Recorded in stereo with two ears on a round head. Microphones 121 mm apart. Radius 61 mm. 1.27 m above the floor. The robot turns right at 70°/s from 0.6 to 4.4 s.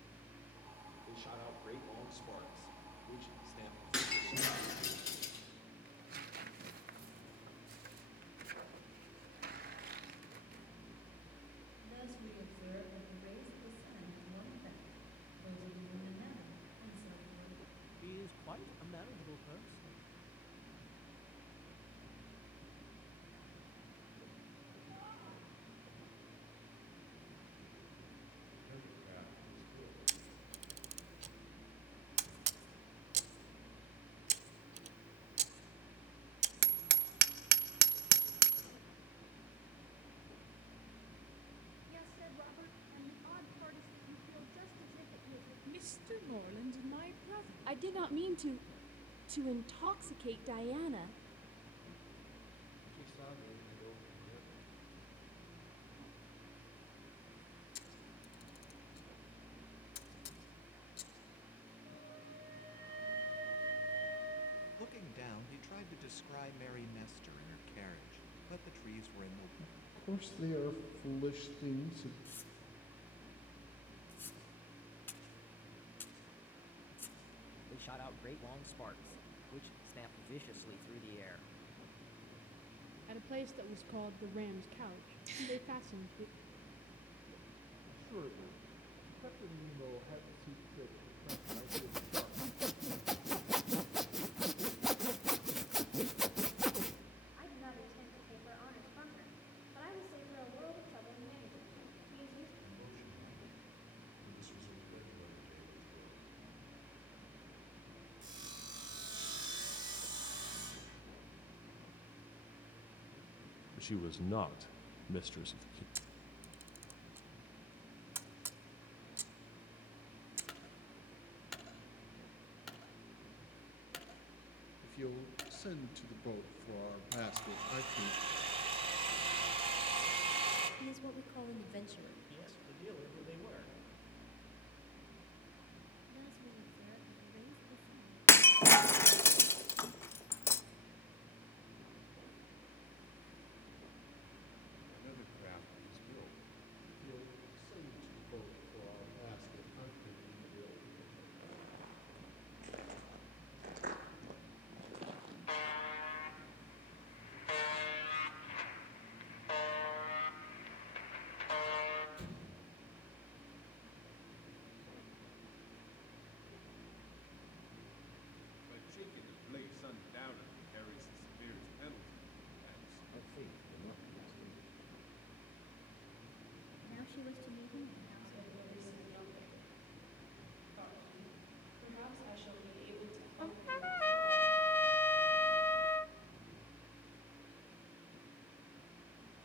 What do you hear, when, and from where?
1.1 s a man speaking: 45° right, 4.5 m; by 4.9 s 170° right, 4.5 m
3.9 s breaking glass: 5° right, 5 m; by 5.5 s 25° left, 5 m
5.8 s tearing paper: 75° right (ahead or behind), 0.8 m
11.8 s a woman speaking: 70° right (ahead or behind), 6 m
18.0 s a man speaking: 20° left (ahead or behind), 1.2 m
24.9 s a cat meowing: 40° right (ahead or behind), 2.5 m
28.6 s a man speaking: 60° right (ahead or behind), 6 m
30.1 s a camera shutter: 55° right (ahead or behind), 0.9 m
36.6 s hammering: 80° right, 1.3 m
41.9 s a woman speaking: 65° right (ahead or behind), 1.3 m
45.6 s a woman speaking: 65° right (ahead or behind), 1.1 m
47.7 s a woman speaking: 40° right (ahead or behind), 0.7 m
52.9 s a man speaking: 35° left (ahead or behind), 4 m
57.8 s a camera shutter: 85° left, 3 m
61.9 s a flute: 35° right (ahead or behind), 8.5 m
64.8 s a man speaking: 55° left (ahead or behind), 1.2 m
69.6 s a man speaking: 40° left (ahead or behind), 1.7 m
72.2 s tearing paper: 15° left (ahead or behind), 3 m
77.7 s a man speaking: 15° left (ahead or behind), 0.8 m
83.1 s a woman speaking: 55° right (ahead or behind), 0.7 m
85.3 s a gasp: 55° right (ahead or behind), 1.1 m
87.9 s a man speaking: 30° right (ahead or behind), 1.5 m
91.3 s sawing: 5° right (ahead or behind), 0.8 m
97.4 s a woman speaking: 5° right (ahead or behind), 4 m
102.6 s a man speaking: 60° right (ahead or behind), 6 m
108.2 s sawing: 30° right (ahead or behind), 5.5 m
113.8 s a man speaking: 30° left (ahead or behind), 0.7 m
116.0 s a camera shutter: 15° right (ahead or behind), 0.8 m
120.5 s a clunk: centre (ahead or behind), 4 m
124.8 s a man speaking: 80° left, 1.4 m
127.1 s a blender: 40° right (ahead or behind), 3 m
130.8 s a woman speaking: 60° left (ahead or behind), 2.5 m
132.3 s a man speaking: centre (ahead or behind), 6 m
136.1 s a woman speaking: 70° right (ahead or behind), 1.4 m
138.3 s breaking glass: 20° left (ahead or behind), 0.5 m
145.0 s a man speaking: 55° left (ahead or behind), 2 m
146.9 s a man speaking: 30° left (ahead or behind), 5 m
151.4 s footsteps: 55° right (ahead or behind), 5.5 m; by 155.4 s 35° right (ahead or behind), 2 m
155.5 s a buzzer: 45° left (ahead or behind), 3 m
162.2 s an explosion: 40° right (ahead or behind), 6 m
168.7 s a man speaking: 25° left (ahead or behind), 3 m
173.1 s a man speaking: 80° left, 1.8 m
176.8 s a woman speaking: 75° left (ahead or behind), 3.5 m
178.2 s a woman speaking: 50° right (ahead or behind), 8.5 m
183.4 s a trumpet: 15° left (ahead or behind), 0.6 m